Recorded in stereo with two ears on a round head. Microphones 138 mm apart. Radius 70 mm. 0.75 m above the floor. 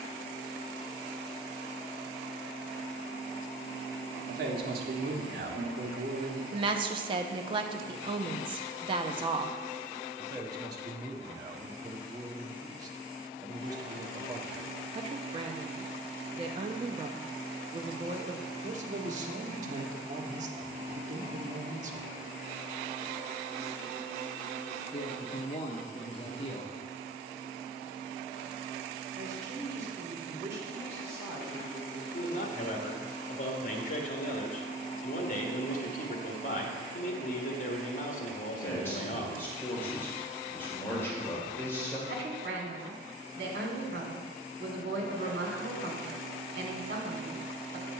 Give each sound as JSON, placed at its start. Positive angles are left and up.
{"t": 4.3, "sound": "a man speaking", "side_deg": -60, "distance_m": 1.5}
{"t": 6.5, "sound": "a woman speaking", "side_deg": -30, "distance_m": 0.6}
{"t": 10.2, "sound": "a man speaking", "side_deg": -25, "distance_m": 0.9}
{"t": 14.9, "sound": "a woman speaking", "side_deg": -35, "distance_m": 0.6}
{"t": 18.5, "sound": "a man speaking", "side_deg": -50, "distance_m": 1.1}
{"t": 24.9, "sound": "a man speaking", "side_deg": 35, "distance_m": 0.8}
{"t": 29.1, "sound": "a man speaking", "side_deg": -20, "distance_m": 2.5}
{"t": 32.1, "sound": "a man speaking", "side_deg": 55, "distance_m": 1.4}
{"t": 38.6, "sound": "a man speaking", "side_deg": 15, "distance_m": 2.5}
{"t": 42.1, "sound": "a woman speaking", "side_deg": -70, "distance_m": 2.0}